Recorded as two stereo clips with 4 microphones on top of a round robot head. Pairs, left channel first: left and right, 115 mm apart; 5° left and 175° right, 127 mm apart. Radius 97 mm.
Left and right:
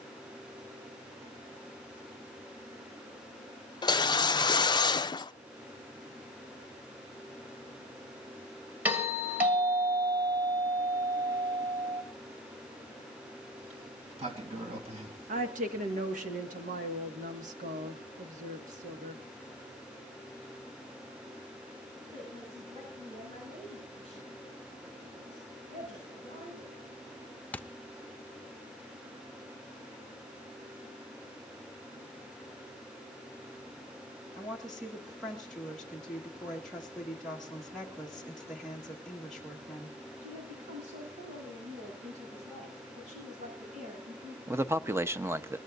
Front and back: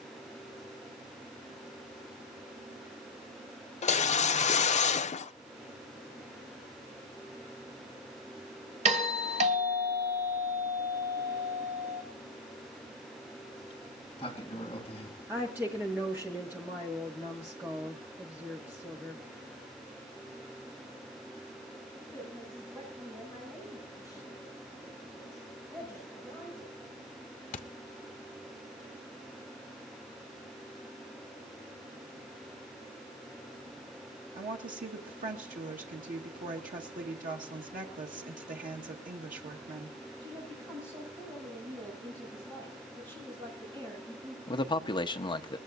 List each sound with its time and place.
3.8 s a whoosh: 35° left, 0.5 m
8.8 s a doorbell: 165° right, 2 m
13.6 s a sliding door: 60° right, 2.5 m
15.3 s a woman speaking: 100° right, 1.8 m
22.1 s a woman speaking: 100° right, 8.5 m
27.5 s a thud: 15° left, 0.7 m
34.4 s a woman speaking: straight behind, 1.7 m
40.2 s a woman speaking: 115° right, 9 m
44.5 s a man speaking: 30° right, 0.9 m